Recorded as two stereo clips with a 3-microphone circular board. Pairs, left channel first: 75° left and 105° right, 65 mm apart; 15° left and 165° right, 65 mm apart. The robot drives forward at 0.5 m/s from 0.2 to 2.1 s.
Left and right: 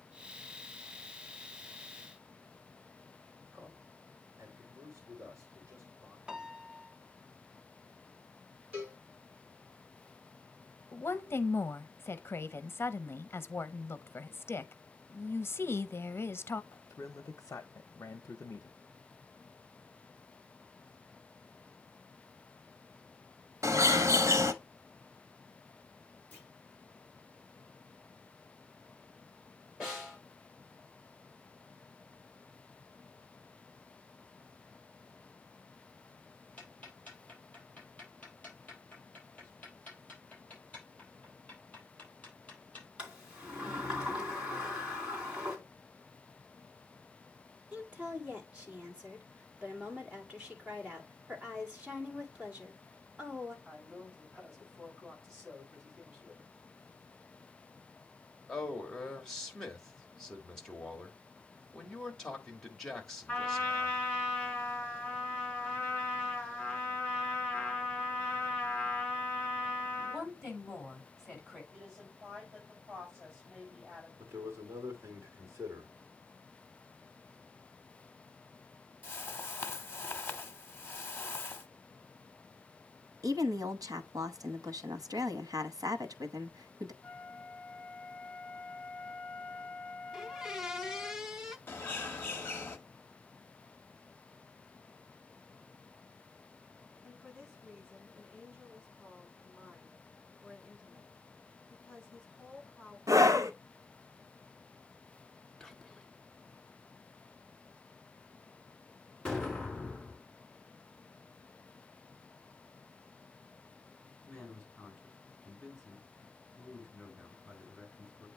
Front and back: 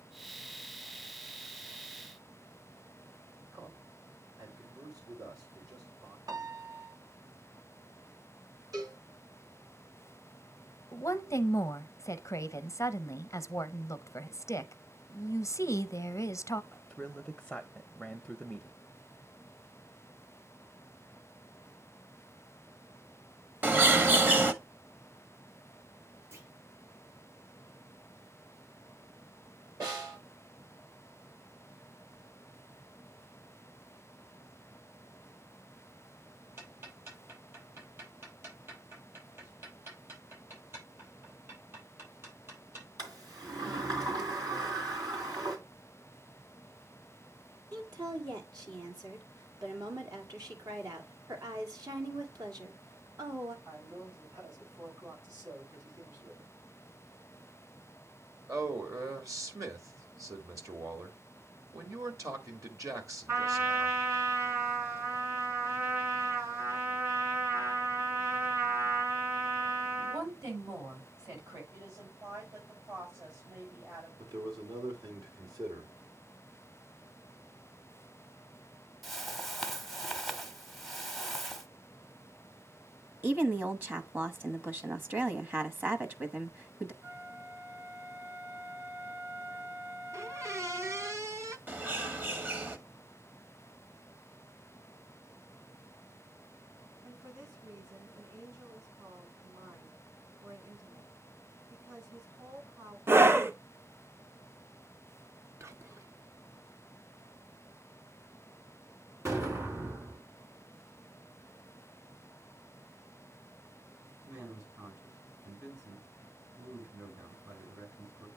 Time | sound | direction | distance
3.5 | a man speaking | 155° right | 2.5 m
6.3 | a piano | straight behind | 0.7 m
8.7 | a cowbell | 170° right | 2.5 m
10.9 | a woman speaking | 35° left | 0.6 m
16.7 | a man speaking | 100° left | 0.6 m
23.6 | a bird | 110° right | 0.9 m
26.3 | a clunk | 145° left | 4 m
29.8 | a snare drum | 170° left | 4.5 m
36.6 | ticking | 145° left | 4 m
43.0 | a sliding door | straight behind | 2.5 m
47.7 | a woman speaking | straight behind | 2.5 m
53.6 | a man speaking | 160° left | 5.5 m
58.5 | a man speaking | 155° left | 1.8 m
63.3 | a trumpet | 150° left | 4 m
70.0 | a woman speaking | 170° left | 6 m
71.7 | a woman speaking | 165° left | 4 m
74.2 | a man speaking | 160° right | 2.5 m
79.0 | a whoosh | 105° left | 0.9 m
83.2 | a woman speaking | 110° right | 1.0 m
87.0 | a flute | 145° left | 1.0 m
90.1 | a squeak | 175° left | 0.8 m
91.7 | a bird | 130° left | 1.0 m
97.0 | a woman speaking | 155° left | 7 m
103.1 | a scream | 120° right | 0.7 m
105.6 | whispering | 155° left | 0.8 m
109.2 | an explosion | 150° left | 3.5 m
114.2 | a man speaking | 150° left | 3.5 m